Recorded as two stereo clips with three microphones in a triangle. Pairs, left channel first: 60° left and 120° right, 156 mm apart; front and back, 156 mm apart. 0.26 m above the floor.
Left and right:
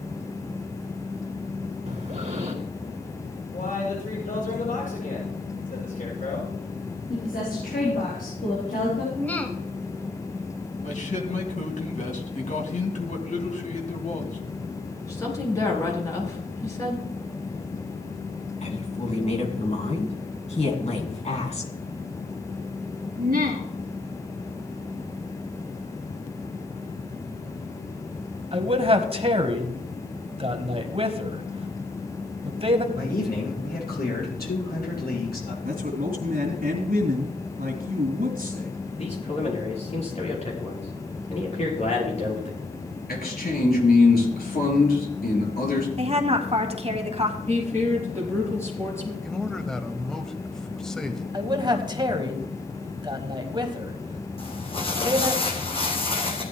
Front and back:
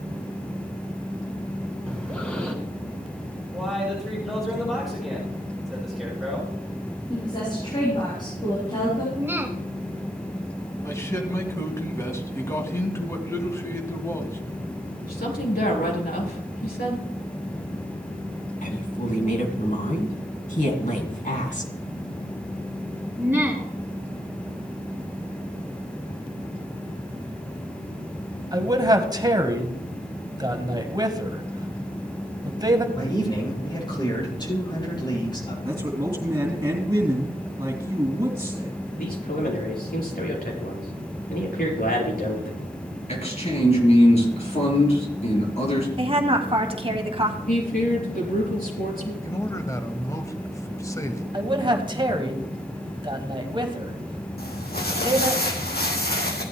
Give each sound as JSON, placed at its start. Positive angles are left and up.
{"t": 1.9, "sound": "breathing", "azimuth_deg": -80, "distance_m": 2.5}
{"t": 3.5, "sound": "a man speaking", "azimuth_deg": 90, "distance_m": 7.5}
{"t": 7.1, "sound": "a woman speaking", "azimuth_deg": 60, "distance_m": 5.0}
{"t": 9.1, "sound": "a woman speaking", "azimuth_deg": 125, "distance_m": 1.1}
{"t": 10.8, "sound": "a man speaking", "azimuth_deg": 65, "distance_m": 2.5}
{"t": 15.1, "sound": "a woman speaking", "azimuth_deg": -10, "distance_m": 4.0}
{"t": 18.6, "sound": "a woman speaking", "azimuth_deg": 20, "distance_m": 2.5}
{"t": 23.2, "sound": "a woman speaking", "azimuth_deg": -105, "distance_m": 2.5}
{"t": 28.5, "sound": "a man speaking", "azimuth_deg": -135, "distance_m": 1.3}
{"t": 33.0, "sound": "a man speaking", "azimuth_deg": 65, "distance_m": 7.5}
{"t": 35.6, "sound": "a man speaking", "azimuth_deg": -120, "distance_m": 3.0}
{"t": 39.0, "sound": "a man speaking", "azimuth_deg": 15, "distance_m": 5.0}
{"t": 43.1, "sound": "a man speaking", "azimuth_deg": 45, "distance_m": 4.5}
{"t": 46.0, "sound": "a woman speaking", "azimuth_deg": -145, "distance_m": 1.6}
{"t": 47.5, "sound": "a woman speaking", "azimuth_deg": -15, "distance_m": 4.5}
{"t": 49.2, "sound": "a man speaking", "azimuth_deg": -20, "distance_m": 1.0}
{"t": 51.3, "sound": "a man speaking", "azimuth_deg": -155, "distance_m": 1.4}
{"t": 54.4, "sound": "crumpling", "azimuth_deg": 5, "distance_m": 2.5}